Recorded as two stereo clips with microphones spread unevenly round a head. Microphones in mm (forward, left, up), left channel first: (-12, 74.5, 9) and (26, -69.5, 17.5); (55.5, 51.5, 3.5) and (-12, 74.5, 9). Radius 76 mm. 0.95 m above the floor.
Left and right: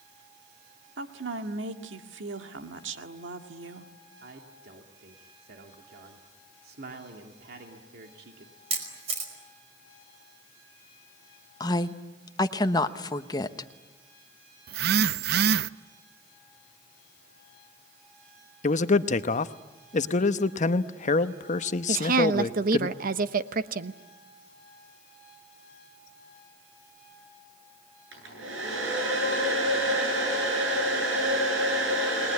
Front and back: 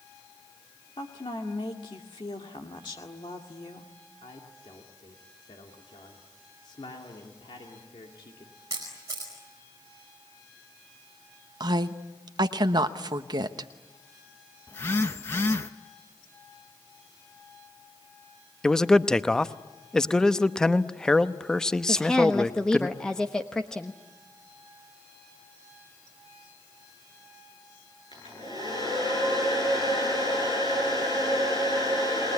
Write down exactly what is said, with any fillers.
How can I make you feel how much I love you? I don't think, said Uncle John, smiling and patting her cheek. I, I cannot forget. It was a good takeoff, as good as Lieutenant Harold Percy His Smith hand left the lever as if it pricked him.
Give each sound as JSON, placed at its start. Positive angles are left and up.
{"t": 1.0, "sound": "a woman speaking", "azimuth_deg": -70, "distance_m": 1.8}
{"t": 4.2, "sound": "a man speaking", "azimuth_deg": -50, "distance_m": 2.5}
{"t": 8.7, "sound": "a camera shutter", "azimuth_deg": -130, "distance_m": 5.0}
{"t": 11.6, "sound": "a woman speaking", "azimuth_deg": 165, "distance_m": 1.0}
{"t": 14.7, "sound": "a phone buzzing", "azimuth_deg": -85, "distance_m": 0.5}
{"t": 18.6, "sound": "a man speaking", "azimuth_deg": 60, "distance_m": 0.9}
{"t": 21.9, "sound": "a woman speaking", "azimuth_deg": -100, "distance_m": 1.0}
{"t": 28.1, "sound": "a hair dryer", "azimuth_deg": -80, "distance_m": 10.0}